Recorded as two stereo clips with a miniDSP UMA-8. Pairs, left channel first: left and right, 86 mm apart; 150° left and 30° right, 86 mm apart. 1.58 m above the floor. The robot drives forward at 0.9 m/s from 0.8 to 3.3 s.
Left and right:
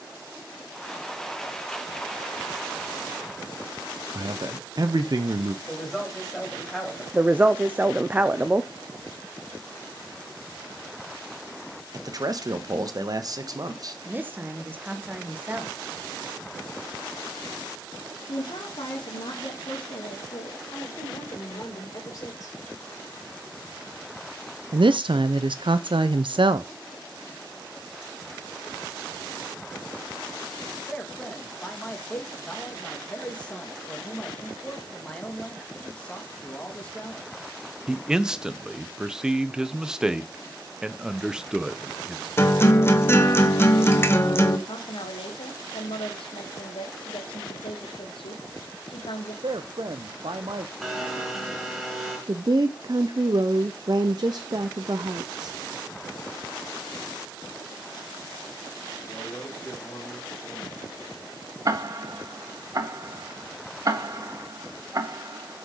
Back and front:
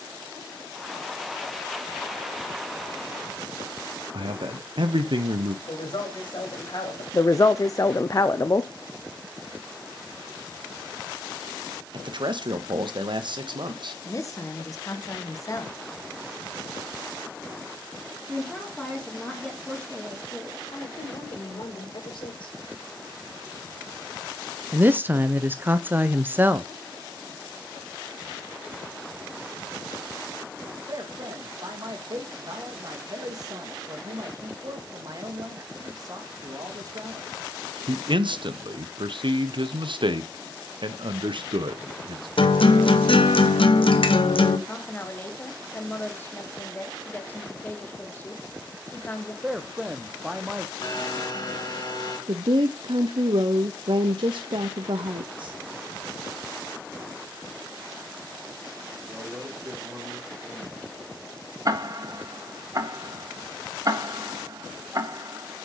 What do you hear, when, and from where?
4.1 s a man speaking: 50° right, 0.8 m
5.7 s a woman speaking: 175° left, 4.5 m
7.1 s a woman speaking: 160° right, 0.5 m
11.9 s a man speaking: 50° right, 1.3 m
14.1 s a woman speaking: 155° right, 1.4 m
18.3 s a woman speaking: 75° left, 3 m
20.7 s a woman speaking: 140° left, 5 m
24.7 s a woman speaking: 95° right, 0.6 m
30.9 s a man speaking: 15° left, 2.5 m
37.9 s a man speaking: 5° right, 0.9 m
42.4 s a guitar: 150° left, 1.1 m
44.7 s a woman speaking: 85° left, 1.5 m
49.4 s a man speaking: 110° right, 0.8 m
50.8 s a blender: 175° right, 4.5 m
52.3 s a woman speaking: 50° right, 0.8 m
59.0 s a man speaking: 30° left, 2.5 m
61.6 s ticking: 60° right, 0.8 m